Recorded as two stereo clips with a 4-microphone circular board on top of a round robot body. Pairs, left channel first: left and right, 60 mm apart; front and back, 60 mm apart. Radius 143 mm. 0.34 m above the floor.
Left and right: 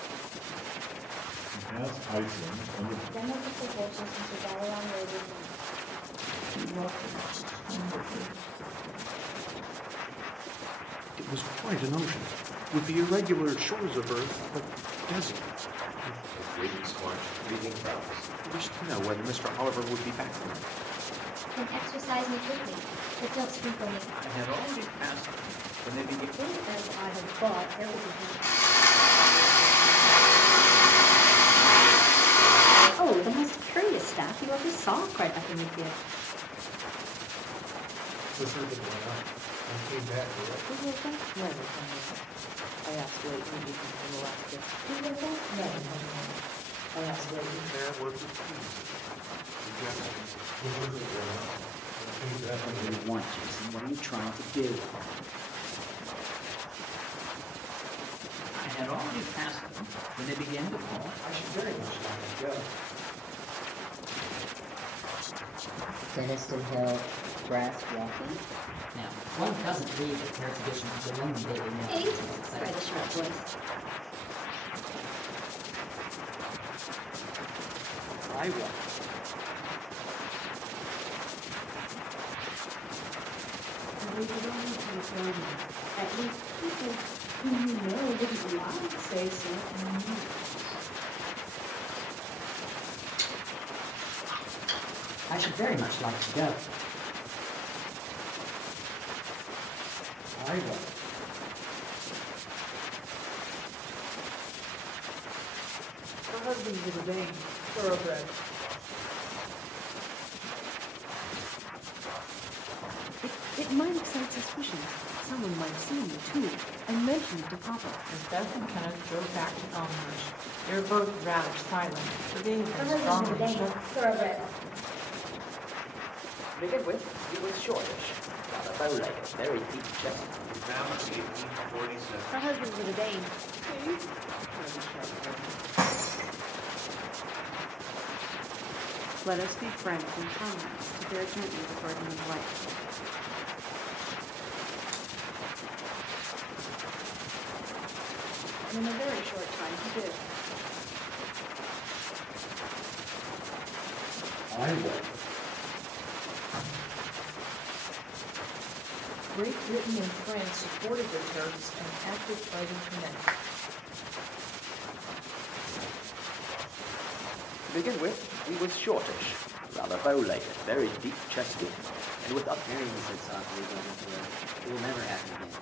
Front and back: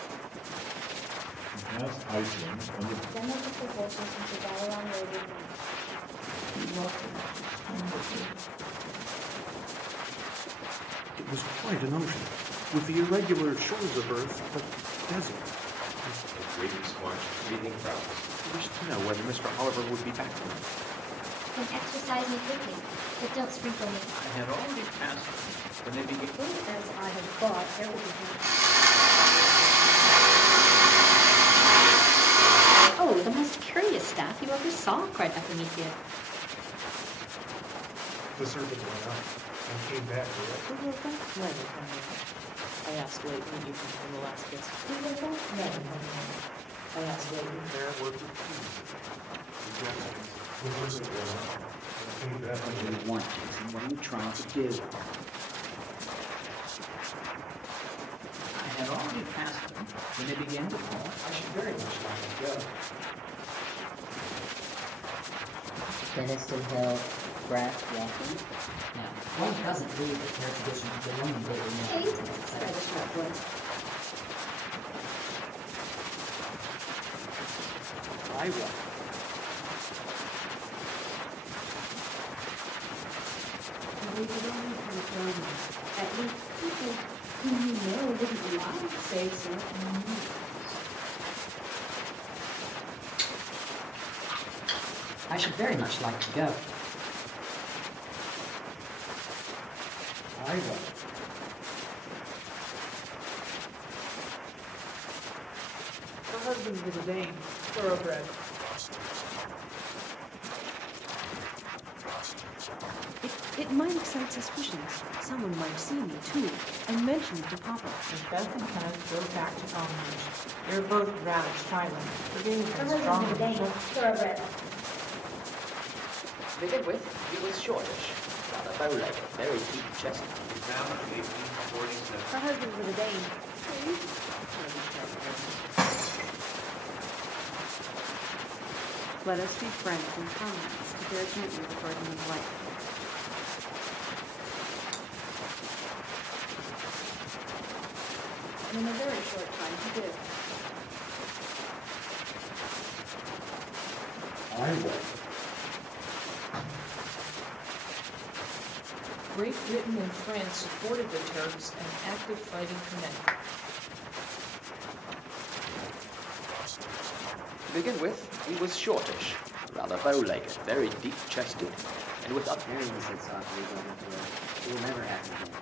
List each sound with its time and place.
1.5 s a man speaking: 95° right, 4 m
3.1 s a woman speaking: 55° right, 1.8 m
6.4 s a woman speaking: 75° right, 4 m
11.2 s a man speaking: 150° right, 1.1 m
16.3 s a man speaking: 100° right, 7.5 m
18.4 s a man speaking: 160° right, 1.4 m
21.6 s a woman speaking: 80° right, 5 m
24.1 s a man speaking: 55° right, 1.8 m
26.4 s a woman speaking: 75° right, 2 m
28.4 s sawing: 140° left, 1.4 m
33.0 s a woman speaking: 90° left, 1.4 m
38.3 s a man speaking: 85° right, 2 m
40.7 s a woman speaking: 75° left, 1.2 m
44.9 s a woman speaking: 95° right, 7 m
47.7 s a man speaking: 160° left, 2 m
50.6 s a man speaking: 90° right, 8.5 m
52.6 s a man speaking: 155° left, 1.4 m
58.5 s a man speaking: 165° right, 3.5 m
61.2 s a man speaking: 110° right, 8 m
65.8 s footsteps: 120° right, 1.5 m; by 68.8 s 35° right, 1.4 m
68.9 s a man speaking: 25° right, 3 m
71.9 s a woman speaking: 15° right, 2.5 m
78.3 s a man speaking: 140° right, 1.3 m
84.0 s a woman speaking: 85° right, 2.5 m
86.0 s a woman speaking: 120° left, 1.8 m
89.7 s a woman speaking: 30° right, 3 m
93.2 s chewing: 110° right, 4.5 m
95.3 s a man speaking: 100° left, 1.4 m
100.4 s a man speaking: 90° right, 3 m
106.3 s a woman speaking: 110° right, 2 m
113.2 s a woman speaking: 105° left, 0.9 m
118.1 s a woman speaking: 160° left, 3 m
122.8 s a woman speaking: 45° right, 5 m
126.6 s a man speaking: 115° left, 1.6 m
130.4 s a man speaking: 50° right, 3.5 m
132.3 s a woman speaking: 145° right, 1.0 m
133.7 s a woman speaking: 165° right, 2.5 m
135.8 s breaking glass: 105° right, 8.5 m
139.2 s a woman speaking: 40° right, 1.0 m
144.9 s chewing: 120° right, 2 m
148.7 s a woman speaking: 10° left, 1.4 m
154.5 s a man speaking: 25° right, 3.5 m
156.5 s knocking: 80° right, 5 m
159.3 s a woman speaking: 90° right, 3 m
163.3 s a clap: 65° right, 1.3 m
167.7 s a man speaking: 110° left, 0.9 m
172.7 s a man speaking: 175° right, 3.5 m